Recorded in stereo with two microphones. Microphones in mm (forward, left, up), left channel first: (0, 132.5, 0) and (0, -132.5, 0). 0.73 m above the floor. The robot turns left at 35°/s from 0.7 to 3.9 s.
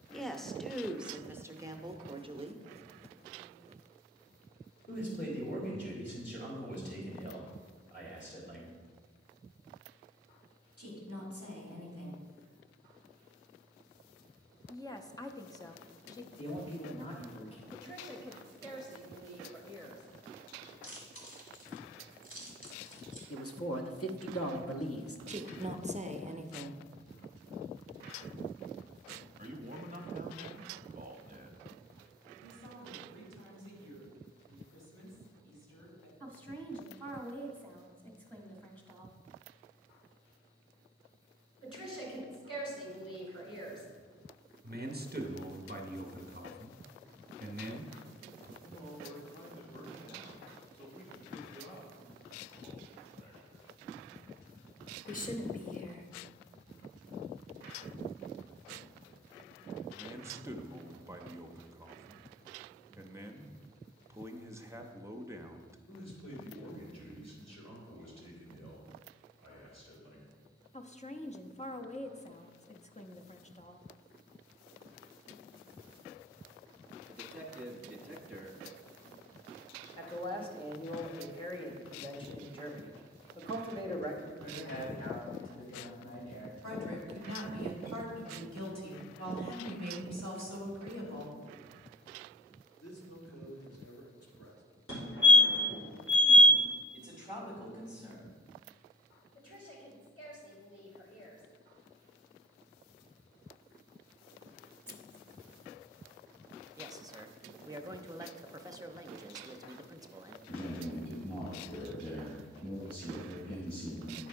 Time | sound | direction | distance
0.1 | a woman speaking | centre (ahead or behind) | 0.6 m
4.9 | a man speaking | 45° left (ahead or behind) | 2.5 m
10.8 | a woman speaking | 60° left (ahead or behind) | 2.0 m
14.7 | a woman speaking | 15° left (ahead or behind) | 0.5 m
16.4 | a man speaking | 25° left (ahead or behind) | 1.6 m
17.7 | a woman speaking | 15° left (ahead or behind) | 0.7 m
20.8 | chewing | 55° left (ahead or behind) | 2 m
23.3 | a man speaking | 60° left (ahead or behind) | 0.9 m
25.3 | a woman speaking | 25° right (ahead or behind) | 0.5 m
29.4 | a man speaking | 30° right (ahead or behind) | 0.8 m
32.4 | a woman speaking | 75° left (ahead or behind) | 3.5 m
36.2 | a woman speaking | 5° left (ahead or behind) | 1.5 m
41.6 | a woman speaking | 20° left (ahead or behind) | 3.5 m
44.6 | a man speaking | 35° right (ahead or behind) | 0.8 m
48.6 | a man speaking | 25° left (ahead or behind) | 1.3 m
55.1 | a woman speaking | 30° left (ahead or behind) | 0.9 m
59.9 | a man speaking | 10° right (ahead or behind) | 0.6 m
65.9 | a man speaking | 75° left (ahead or behind) | 3 m
70.7 | a woman speaking | 25° left (ahead or behind) | 0.6 m
77.1 | a man speaking | 5° right (ahead or behind) | 1.3 m
80.0 | a man speaking | 20° left (ahead or behind) | 1.3 m
84.4 | a man speaking | 80° left | 3.5 m
86.6 | a woman speaking | 80° left | 3 m
92.8 | a man speaking | 65° left (ahead or behind) | 2.5 m
94.9 | a fire alarm | 55° left (ahead or behind) | 3.5 m
96.9 | a man speaking | 30° left (ahead or behind) | 3 m
99.3 | a woman speaking | 60° left (ahead or behind) | 3.5 m
104.9 | scissors | 40° right (ahead or behind) | 0.8 m
106.8 | a man speaking | 15° right (ahead or behind) | 0.5 m
110.5 | a man speaking | 20° left (ahead or behind) | 1.8 m